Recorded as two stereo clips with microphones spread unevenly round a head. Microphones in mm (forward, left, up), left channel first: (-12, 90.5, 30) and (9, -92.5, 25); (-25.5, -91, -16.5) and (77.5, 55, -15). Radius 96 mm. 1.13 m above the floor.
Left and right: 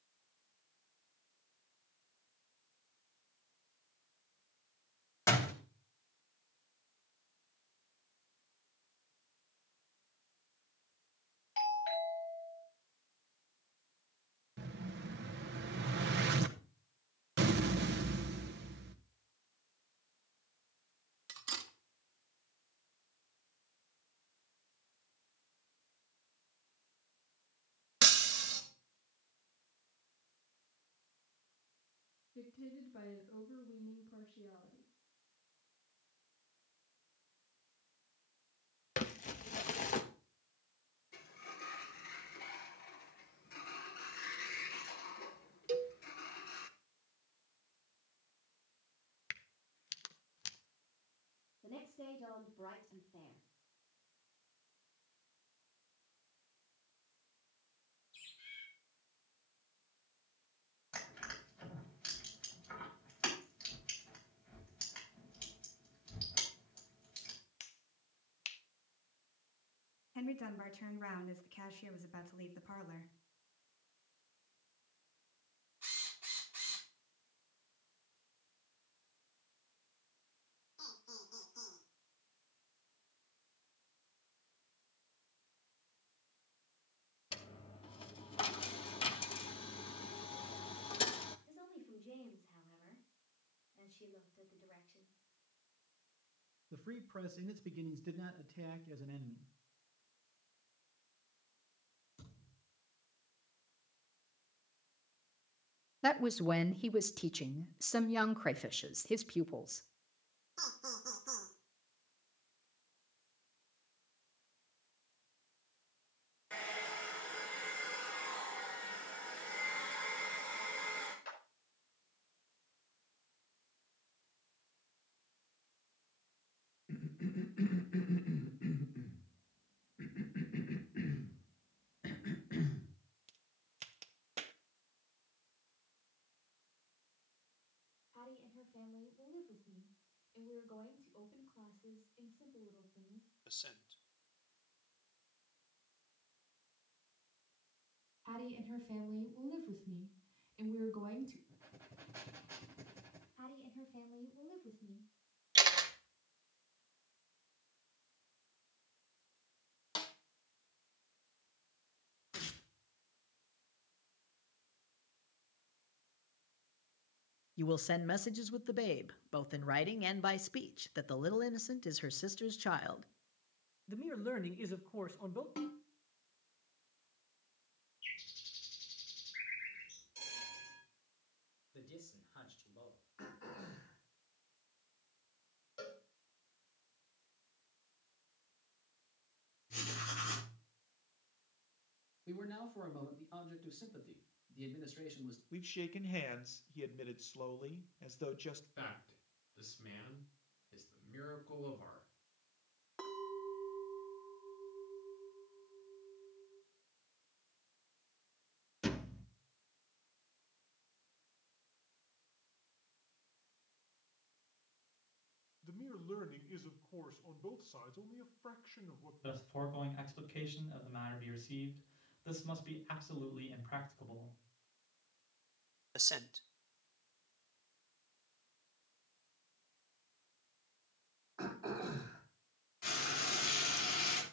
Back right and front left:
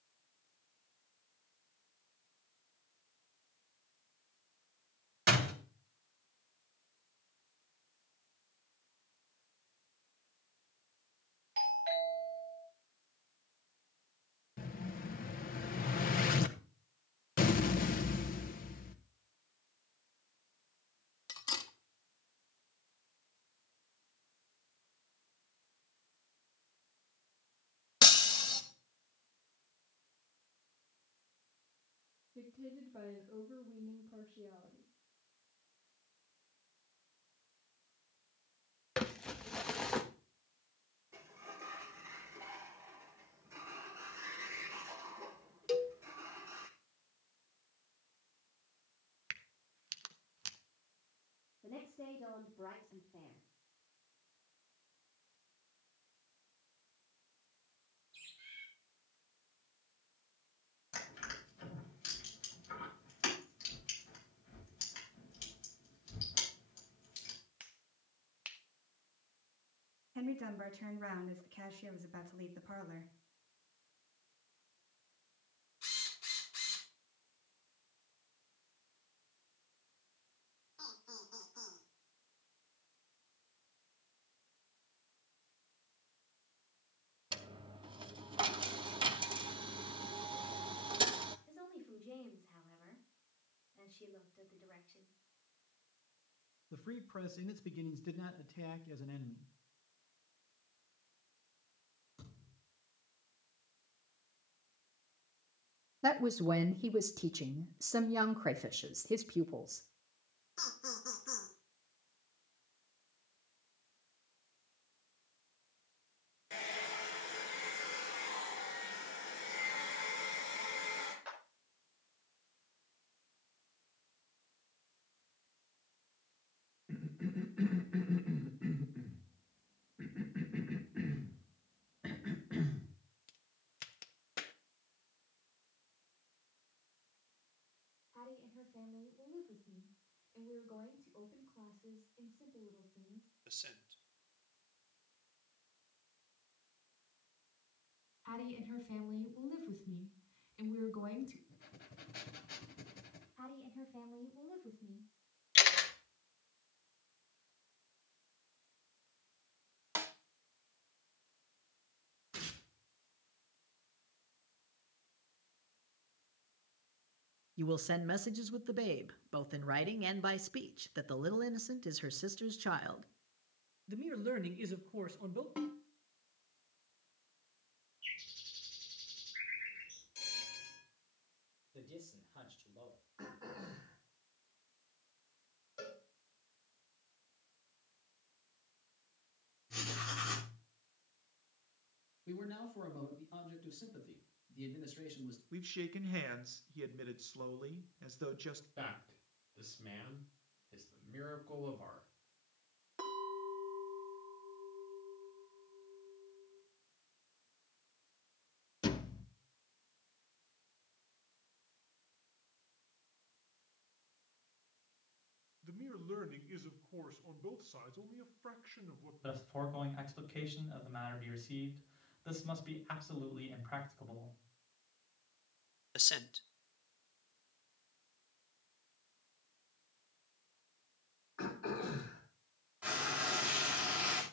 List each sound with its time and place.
5.3 s a door slam: 20° left, 2.5 m
11.6 s a doorbell: 100° left, 8 m
14.6 s an explosion: 90° right, 0.9 m
21.3 s cutlery clinking: 55° right, 1.3 m
28.0 s breaking glass: 65° right, 1.4 m
32.4 s a woman speaking: 130° left, 2.5 m
39.0 s crumpling: 150° left, 0.9 m
41.1 s a sliding door: 130° left, 1.0 m
45.7 s a cowbell: 35° right, 1.2 m
49.3 s a crack: 65° left, 0.6 m
51.6 s a woman speaking: 155° left, 3 m
58.1 s a bird: 100° left, 3 m
60.9 s crushing: straight behind, 5 m
67.6 s a finger snap: 135° left, 0.7 m
70.2 s a woman speaking: 90° left, 2 m
75.8 s a drill: 165° right, 6.5 m
80.8 s laughter: 150° left, 6.5 m
87.3 s a dropped coin: 75° left, 0.6 m
91.5 s a woman speaking: 150° left, 6.5 m
96.7 s a man speaking: 125° right, 1.0 m
102.2 s a thud: 145° left, 8.5 m
106.0 s a woman speaking: 5° left, 0.6 m
110.6 s laughter: 155° right, 1.9 m
116.5 s a hair dryer: straight behind, 4 m
121.2 s a clap: 140° left, 6.5 m
126.9 s a cough: 140° left, 1.3 m
133.3 s a crack: 125° right, 0.7 m
138.1 s a woman speaking: 160° left, 5 m
143.5 s a man speaking: 40° left, 0.8 m
148.2 s a woman speaking: 150° right, 6 m
151.5 s breathing: 160° right, 1.6 m
153.4 s a woman speaking: 145° left, 9 m
155.6 s a camera shutter: 150° right, 1.0 m
159.9 s a snare drum: 110° left, 0.6 m
162.3 s tearing paper: 80° left, 1.4 m
167.6 s a man speaking: 80° left, 0.5 m
173.9 s a man speaking: 20° left, 1.3 m
175.6 s a snare drum: 140° left, 2.5 m
178.0 s a bird: 120° left, 7 m
180.2 s a bell: 160° right, 6 m
181.7 s a man speaking: 120° left, 5 m
183.2 s throat clearing: 125° left, 5 m
185.8 s a cowbell: 165° left, 3.5 m
189.7 s writing: 145° left, 8 m
192.3 s a man speaking: straight behind, 5.5 m
195.5 s a man speaking: 45° left, 1.0 m
198.8 s a man speaking: 120° left, 7 m
203.0 s a clink: 10° left, 1.9 m
208.8 s a thud: 175° right, 0.7 m
215.6 s a man speaking: 30° left, 1.8 m
219.2 s a man speaking: 145° left, 5 m
225.9 s a man speaking: 160° right, 0.5 m
231.4 s throat clearing: 155° right, 3.5 m
232.8 s frying: 140° left, 3 m